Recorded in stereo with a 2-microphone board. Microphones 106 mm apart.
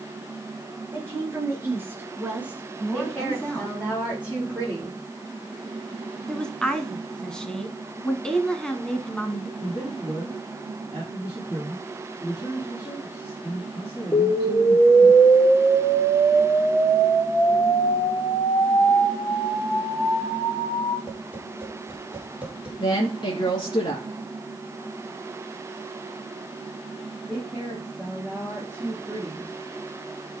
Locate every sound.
0.9 s a woman speaking: 25° right (ahead or behind), 3.5 m; by 3.8 s 15° left (ahead or behind), 1.9 m
2.9 s a woman speaking: 10° right (ahead or behind), 7.5 m
6.3 s a woman speaking: 5° left (ahead or behind), 1.0 m
9.6 s a man speaking: 10° right (ahead or behind), 6 m
14.1 s an explosion: 20° left (ahead or behind), 1.3 m
21.1 s tapping: 10° right (ahead or behind), 3.5 m
22.8 s a woman speaking: 40° left (ahead or behind), 2 m
27.3 s a woman speaking: 25° right (ahead or behind), 7.5 m